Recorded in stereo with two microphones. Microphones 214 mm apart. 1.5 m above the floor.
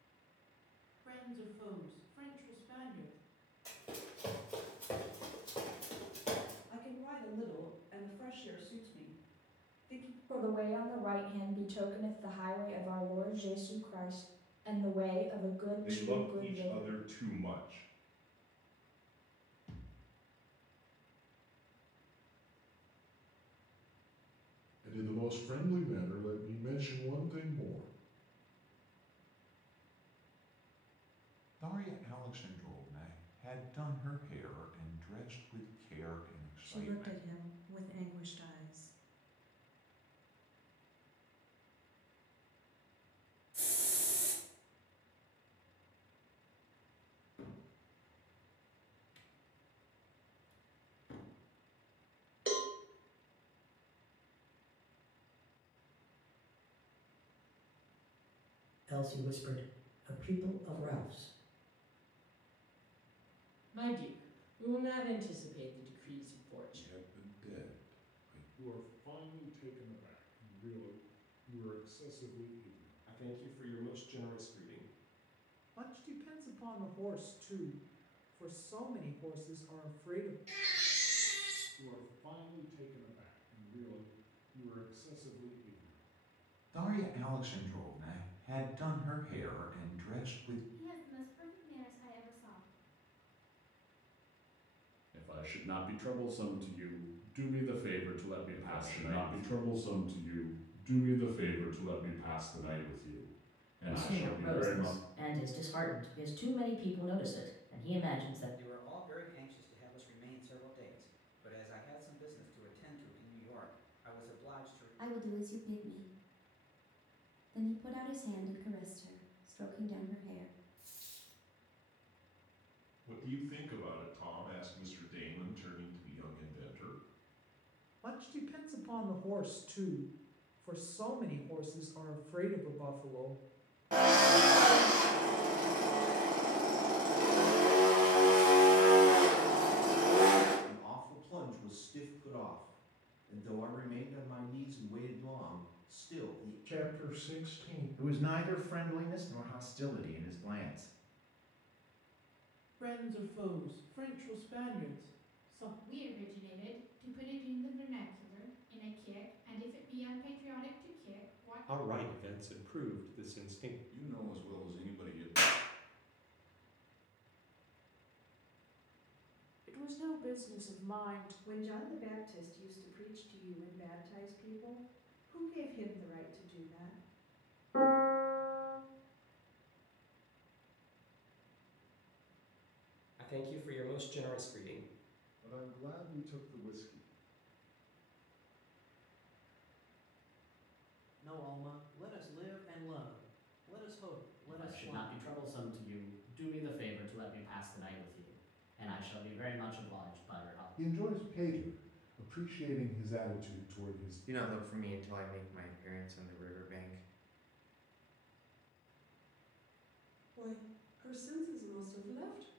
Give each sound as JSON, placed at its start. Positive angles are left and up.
{"t": 1.1, "sound": "a woman speaking", "side_deg": -85, "distance_m": 1.7}
{"t": 3.6, "sound": "running footsteps", "side_deg": -15, "distance_m": 1.6}
{"t": 6.7, "sound": "a woman speaking", "side_deg": 60, "distance_m": 2.0}
{"t": 10.3, "sound": "a woman speaking", "side_deg": -75, "distance_m": 2.0}
{"t": 15.8, "sound": "a man speaking", "side_deg": -60, "distance_m": 0.7}
{"t": 19.7, "sound": "a thud", "side_deg": 35, "distance_m": 1.8}
{"t": 24.8, "sound": "a man speaking", "side_deg": -80, "distance_m": 1.4}
{"t": 31.6, "sound": "a man speaking", "side_deg": 5, "distance_m": 0.8}
{"t": 36.6, "sound": "a woman speaking", "side_deg": -65, "distance_m": 0.6}
{"t": 43.5, "sound": "a hiss", "side_deg": -85, "distance_m": 1.6}
{"t": 47.4, "sound": "a cupboard door", "side_deg": 65, "distance_m": 0.5}
{"t": 52.5, "sound": "a cowbell", "side_deg": -65, "distance_m": 0.7}
{"t": 58.9, "sound": "a man speaking", "side_deg": -70, "distance_m": 2.0}
{"t": 63.7, "sound": "a woman speaking", "side_deg": -75, "distance_m": 1.3}
{"t": 66.7, "sound": "a man speaking", "side_deg": -80, "distance_m": 0.9}
{"t": 68.6, "sound": "a man speaking", "side_deg": 50, "distance_m": 1.2}
{"t": 73.1, "sound": "a man speaking", "side_deg": 75, "distance_m": 0.9}
{"t": 75.8, "sound": "a woman speaking", "side_deg": -10, "distance_m": 0.6}
{"t": 80.5, "sound": "a baby crying", "side_deg": -30, "distance_m": 0.9}
{"t": 81.8, "sound": "a man speaking", "side_deg": -55, "distance_m": 0.8}
{"t": 86.7, "sound": "a man speaking", "side_deg": -80, "distance_m": 1.5}
{"t": 90.7, "sound": "a woman speaking", "side_deg": 80, "distance_m": 1.5}
{"t": 95.1, "sound": "a man speaking", "side_deg": -55, "distance_m": 0.7}
{"t": 98.5, "sound": "a man speaking", "side_deg": 85, "distance_m": 2.0}
{"t": 103.9, "sound": "a woman speaking", "side_deg": 70, "distance_m": 1.4}
{"t": 108.6, "sound": "a man speaking", "side_deg": 65, "distance_m": 1.2}
{"t": 115.0, "sound": "a woman speaking", "side_deg": -20, "distance_m": 0.9}
{"t": 120.8, "sound": "a dropped coin", "side_deg": -45, "distance_m": 1.6}
{"t": 123.0, "sound": "a man speaking", "side_deg": -85, "distance_m": 2.0}
{"t": 128.0, "sound": "a woman speaking", "side_deg": -5, "distance_m": 0.8}
{"t": 133.9, "sound": "a drill", "side_deg": -40, "distance_m": 1.2}
{"t": 140.7, "sound": "a man speaking", "side_deg": 65, "distance_m": 1.4}
{"t": 146.7, "sound": "a man speaking", "side_deg": -60, "distance_m": 2.0}
{"t": 148.0, "sound": "a man speaking", "side_deg": -50, "distance_m": 1.0}
{"t": 152.8, "sound": "a woman speaking", "side_deg": -80, "distance_m": 1.6}
{"t": 155.8, "sound": "a woman speaking", "side_deg": -65, "distance_m": 2.0}
{"t": 161.7, "sound": "a man speaking", "side_deg": -35, "distance_m": 0.6}
{"t": 163.9, "sound": "a man speaking", "side_deg": -70, "distance_m": 1.0}
{"t": 165.3, "sound": "a clap", "side_deg": 50, "distance_m": 1.2}
{"t": 169.7, "sound": "a woman speaking", "side_deg": -10, "distance_m": 0.7}
{"t": 171.4, "sound": "a woman speaking", "side_deg": 50, "distance_m": 1.6}
{"t": 177.7, "sound": "a piano", "side_deg": 65, "distance_m": 1.4}
{"t": 183.2, "sound": "a man speaking", "side_deg": 60, "distance_m": 0.9}
{"t": 185.4, "sound": "a man speaking", "side_deg": -40, "distance_m": 0.9}
{"t": 191.2, "sound": "a man speaking", "side_deg": 0, "distance_m": 0.6}
{"t": 194.5, "sound": "a man speaking", "side_deg": 75, "distance_m": 1.2}
{"t": 200.8, "sound": "a man speaking", "side_deg": 40, "distance_m": 0.8}
{"t": 204.3, "sound": "a man speaking", "side_deg": -50, "distance_m": 0.6}
{"t": 210.4, "sound": "a woman speaking", "side_deg": -50, "distance_m": 1.1}